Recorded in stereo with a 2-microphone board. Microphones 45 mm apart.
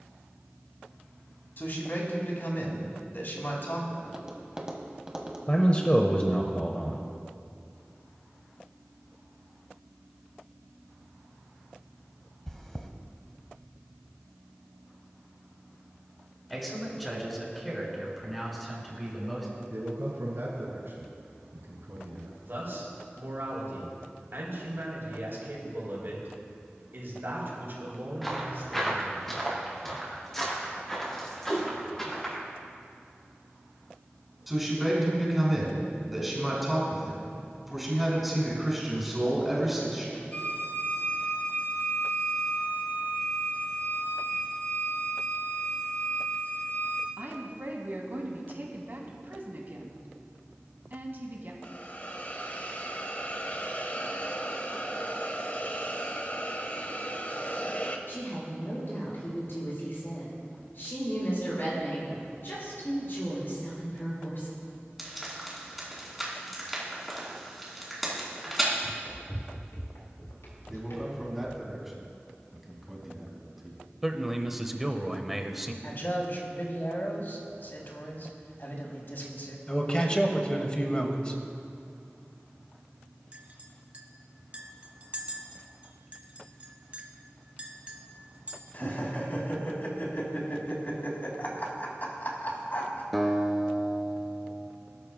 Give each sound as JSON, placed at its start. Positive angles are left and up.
{"t": 1.6, "sound": "a man speaking", "side_deg": 55, "distance_m": 2.5}
{"t": 4.0, "sound": "tapping", "side_deg": -15, "distance_m": 1.2}
{"t": 5.5, "sound": "a man speaking", "side_deg": 30, "distance_m": 0.9}
{"t": 12.5, "sound": "chewing", "side_deg": 5, "distance_m": 0.9}
{"t": 16.5, "sound": "a man speaking", "side_deg": 5, "distance_m": 4.0}
{"t": 19.7, "sound": "a man speaking", "side_deg": -65, "distance_m": 5.0}
{"t": 22.4, "sound": "a man speaking", "side_deg": -55, "distance_m": 5.0}
{"t": 28.2, "sound": "footsteps", "side_deg": 5, "distance_m": 4.0}
{"t": 31.5, "sound": "a whoosh", "side_deg": 70, "distance_m": 3.5}
{"t": 34.5, "sound": "a man speaking", "side_deg": -5, "distance_m": 3.5}
{"t": 40.3, "sound": "a violin", "side_deg": 40, "distance_m": 1.3}
{"t": 47.2, "sound": "a woman speaking", "side_deg": -55, "distance_m": 2.0}
{"t": 51.6, "sound": "a hiss", "side_deg": 40, "distance_m": 1.0}
{"t": 58.1, "sound": "a woman speaking", "side_deg": 60, "distance_m": 4.5}
{"t": 65.0, "sound": "frying", "side_deg": -5, "distance_m": 3.0}
{"t": 68.8, "sound": "running footsteps", "side_deg": 85, "distance_m": 2.5}
{"t": 70.7, "sound": "a man speaking", "side_deg": -5, "distance_m": 2.5}
{"t": 74.0, "sound": "a man speaking", "side_deg": -5, "distance_m": 1.0}
{"t": 75.8, "sound": "a man speaking", "side_deg": 55, "distance_m": 2.0}
{"t": 79.7, "sound": "a man speaking", "side_deg": 25, "distance_m": 1.4}
{"t": 83.3, "sound": "a clink", "side_deg": -30, "distance_m": 1.2}
{"t": 88.7, "sound": "laughter", "side_deg": 50, "distance_m": 2.5}
{"t": 93.1, "sound": "a guitar", "side_deg": 0, "distance_m": 1.0}